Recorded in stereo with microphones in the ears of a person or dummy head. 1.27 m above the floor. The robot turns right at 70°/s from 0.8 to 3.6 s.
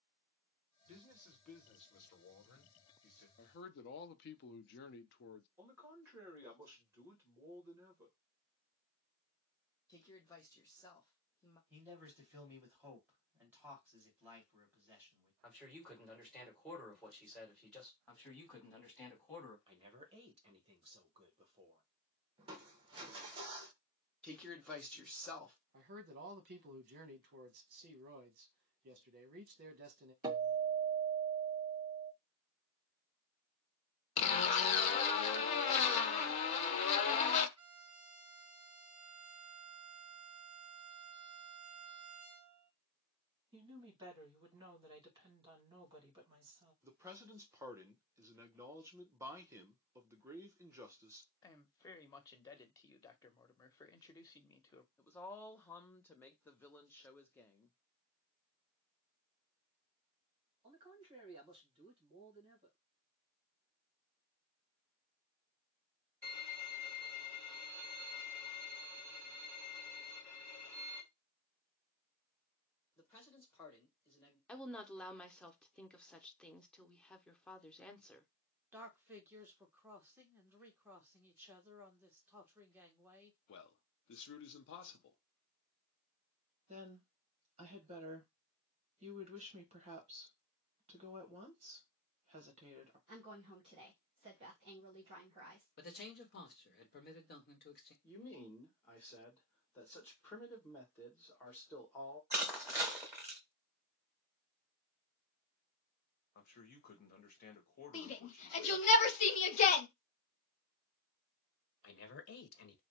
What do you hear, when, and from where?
0.9 s a man speaking: 35° right, 1.4 m; by 3.3 s 135° left, 1.4 m
3.4 s a man speaking: 40° left (ahead or behind), 0.5 m; by 5.5 s 50° left (ahead or behind), 0.5 m
5.6 s a man speaking: 10° right (ahead or behind), 1.4 m
9.9 s a woman speaking: 20° left (ahead or behind), 0.7 m
11.7 s a man speaking: 10° right (ahead or behind), 2 m
15.4 s a man speaking: 5° left (ahead or behind), 2.0 m
18.1 s a man speaking: 10° left (ahead or behind), 2 m
19.7 s a woman speaking: 30° right (ahead or behind), 0.9 m
22.4 s crushing: 25° right (ahead or behind), 0.8 m
24.2 s a woman speaking: 5° left (ahead or behind), 1.1 m
25.7 s a man speaking: 50° right (ahead or behind), 0.9 m
30.2 s a guitar: 20° right (ahead or behind), 0.7 m
34.2 s a zipper: 35° left (ahead or behind), 0.7 m
37.6 s a violin: 20° right (ahead or behind), 1.6 m
43.5 s a woman speaking: 25° right (ahead or behind), 1.7 m
46.8 s a man speaking: 15° right (ahead or behind), 0.6 m
51.4 s a man speaking: 20° left (ahead or behind), 0.7 m
55.0 s a woman speaking: 10° left (ahead or behind), 0.6 m
60.6 s a man speaking: 25° right (ahead or behind), 1.3 m
66.2 s a violin: 10° left (ahead or behind), 2 m
73.0 s a man speaking: 10° left (ahead or behind), 1.7 m
74.5 s a woman speaking: 10° left (ahead or behind), 0.6 m
78.7 s a man speaking: 10° right (ahead or behind), 0.9 m
83.5 s a man speaking: 70° left (ahead or behind), 0.5 m
86.7 s a woman speaking: 30° right (ahead or behind), 1.0 m
93.1 s a woman speaking: 30° right (ahead or behind), 1.3 m
95.8 s a man speaking: 50° left (ahead or behind), 1.0 m
98.0 s a man speaking: 10° left (ahead or behind), 1.6 m
102.3 s crushing: 10° right (ahead or behind), 0.9 m
106.3 s a man speaking: 45° left (ahead or behind), 1.1 m
107.9 s a shout: 40° left (ahead or behind), 0.9 m
111.8 s a woman speaking: 70° left (ahead or behind), 1.2 m